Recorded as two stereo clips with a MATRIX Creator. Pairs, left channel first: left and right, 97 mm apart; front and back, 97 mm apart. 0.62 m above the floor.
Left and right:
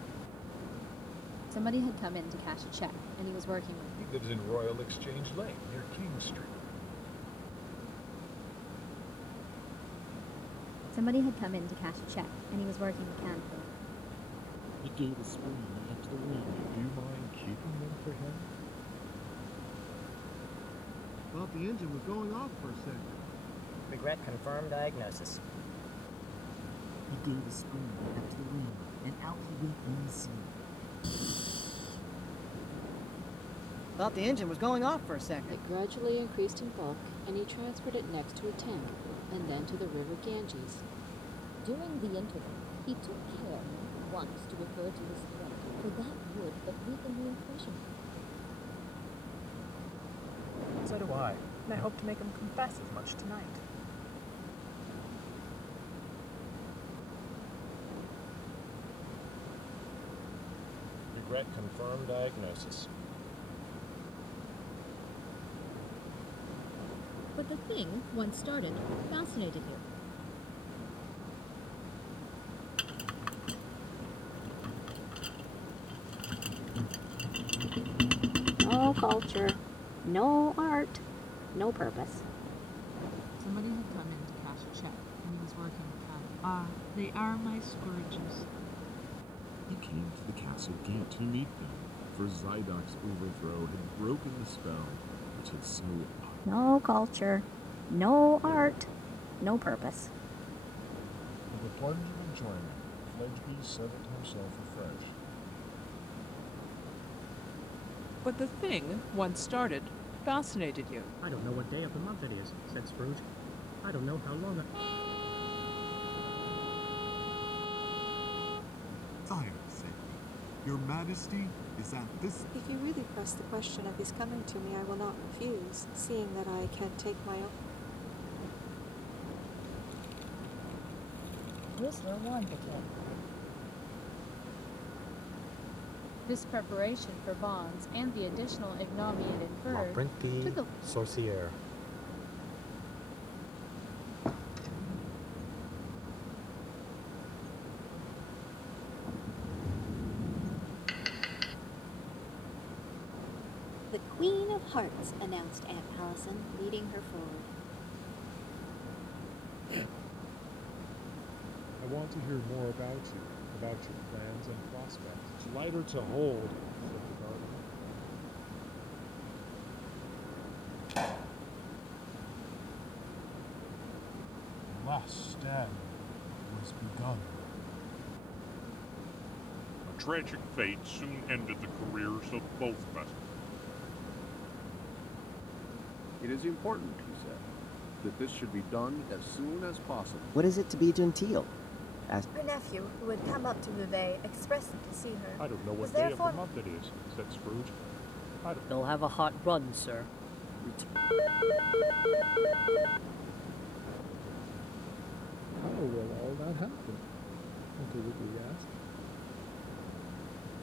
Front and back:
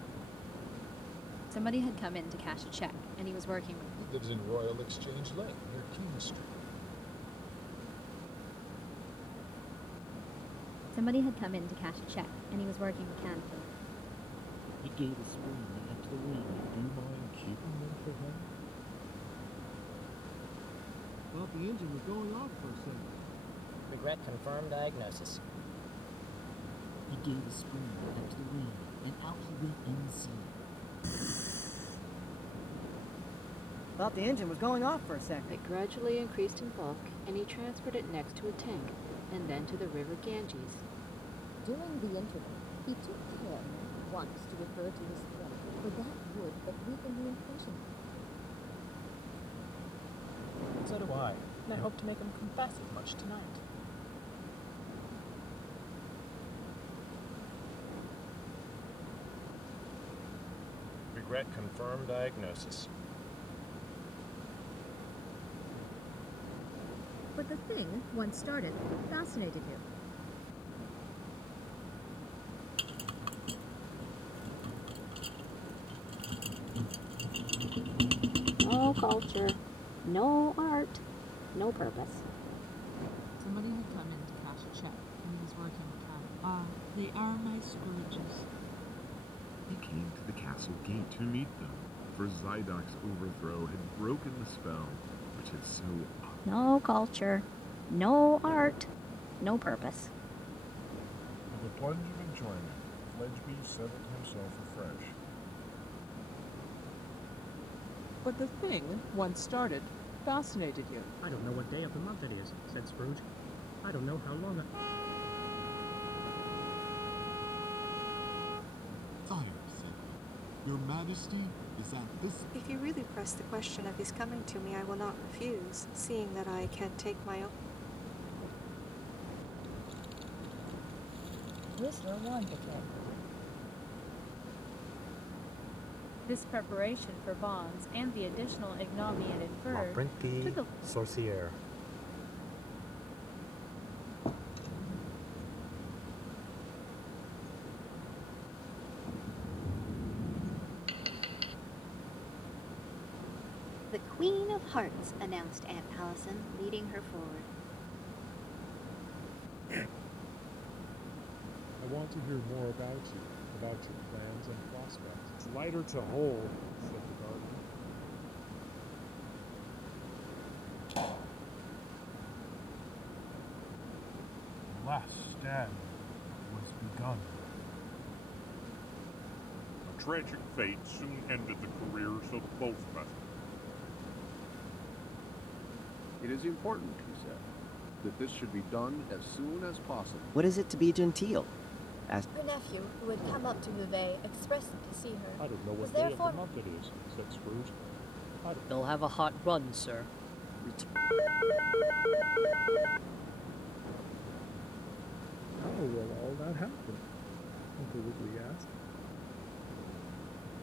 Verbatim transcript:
Somebody had come in to cash a check, and he was working with me. He lives in Royal Exchange Lane, near King Street. Somebody had come in to cash a check, and he was working mechanically. You do the swing up to the window. Do you mind keeping them for him? Thought the engine was going off for a second. Regret confirmed diagnosis. He gave a spring up to the wind, and out he went unseen. Thought the engine was going off for a second. It gradually increased in bulk, and he transferred it next to a tank, and then to the river Ganges. During the interval, he took care not once to refer to his threat, for that would but weaken the impression. So do I, and I hope to make him confess as much tonight. Regret confirmed diagnosis. But the thing, once started, fascinated him. No culture, no art, no purpose. Somebody had come in to cash a check, and he was working with cattle. Ah, they are my scourges. He came to the castle gate to meet them, for Zydok's overthrow had broken the spell which had so... No culture, no art, no purpose. With a plunge of enjoyment, Fledgeby settled himself afresh. But the thing, once started, fascinated you. I don't know what day of the month it is, said Scrooge. I don't know how long it... Fire thing. Your Majesty, is that this... If you really press the question of his coming to me, I will not refuse, seeing that I can take my own... Whistler warned the king. This preparation for bonds and the additional ignominy it inferred took a... Sorcière. The Queen of Hearts, announced Aunt Allison, leading her forward. I want to hear more about you, about your plans and prospects. It's lighter to hold, said the gardener. The last stand was begun. A tragic fate soon ended the careers of both messengers. It is important, he said, that this should be done as soon as possible. What is it to be genteel? Asked her nephew, who had come up to Vevey, expressed to see her. I don't know what day of the month it is, said Scrooge. I don't... They'll have a hot run, sir. Ret How will all that happen? Uncle Wiggily asked.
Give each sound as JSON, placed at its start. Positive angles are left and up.
{"t": 1.5, "sound": "a woman speaking", "azimuth_deg": -85}
{"t": 4.0, "sound": "a man speaking", "azimuth_deg": 160}
{"t": 10.9, "sound": "a woman speaking", "azimuth_deg": -120}
{"t": 14.8, "sound": "a man speaking", "azimuth_deg": -105}
{"t": 16.7, "sound": "a man speaking", "azimuth_deg": 15}
{"t": 21.3, "sound": "a man speaking", "azimuth_deg": 170}
{"t": 23.9, "sound": "a man speaking", "azimuth_deg": 150}
{"t": 27.1, "sound": "a man speaking", "azimuth_deg": -30}
{"t": 31.0, "sound": "breathing", "azimuth_deg": 65}
{"t": 34.0, "sound": "a man speaking", "azimuth_deg": -10}
{"t": 35.5, "sound": "a woman speaking", "azimuth_deg": -110}
{"t": 41.6, "sound": "a woman speaking", "azimuth_deg": -55}
{"t": 50.9, "sound": "a woman speaking", "azimuth_deg": -35}
{"t": 61.1, "sound": "a man speaking", "azimuth_deg": -90}
{"t": 67.4, "sound": "a woman speaking", "azimuth_deg": 60}
{"t": 72.8, "sound": "a rattle", "azimuth_deg": -170}
{"t": 78.6, "sound": "a woman speaking", "azimuth_deg": 5}
{"t": 83.4, "sound": "a woman speaking", "azimuth_deg": -140}
{"t": 86.4, "sound": "a woman speaking", "azimuth_deg": 170}
{"t": 89.7, "sound": "a man speaking", "azimuth_deg": -75}
{"t": 96.5, "sound": "a woman speaking", "azimuth_deg": -75}
{"t": 101.5, "sound": "a man speaking", "azimuth_deg": 65}
{"t": 108.2, "sound": "a woman speaking", "azimuth_deg": 0}
{"t": 111.2, "sound": "a man speaking", "azimuth_deg": -45}
{"t": 114.7, "sound": "a trumpet", "azimuth_deg": -120}
{"t": 119.3, "sound": "a man speaking", "azimuth_deg": 150}
{"t": 122.5, "sound": "a woman speaking", "azimuth_deg": -95}
{"t": 126.5, "sound": "a child speaking", "azimuth_deg": 160}
{"t": 131.8, "sound": "a woman speaking", "azimuth_deg": 135}
{"t": 136.2, "sound": "a woman speaking", "azimuth_deg": 60}
{"t": 139.7, "sound": "a man speaking", "azimuth_deg": -130}
{"t": 144.2, "sound": "a drawer", "azimuth_deg": 5}
{"t": 150.9, "sound": "tapping", "azimuth_deg": 180}
{"t": 153.9, "sound": "a woman speaking", "azimuth_deg": 100}
{"t": 159.7, "sound": "breathing", "azimuth_deg": -115}
{"t": 161.8, "sound": "a man speaking", "azimuth_deg": -140}
{"t": 165.4, "sound": "a man speaking", "azimuth_deg": -60}
{"t": 170.9, "sound": "a pop", "azimuth_deg": 5}
{"t": 174.7, "sound": "a man speaking", "azimuth_deg": 70}
{"t": 179.9, "sound": "a man speaking", "azimuth_deg": -10}
{"t": 186.2, "sound": "a man speaking", "azimuth_deg": 45}
{"t": 190.3, "sound": "a man speaking", "azimuth_deg": 85}
{"t": 192.3, "sound": "a woman speaking", "azimuth_deg": 30}
{"t": 195.4, "sound": "a man speaking", "azimuth_deg": -170}
{"t": 198.7, "sound": "a man speaking", "azimuth_deg": 65}
{"t": 200.9, "sound": "a phone ringing", "azimuth_deg": 65}
{"t": 205.6, "sound": "a man speaking", "azimuth_deg": -65}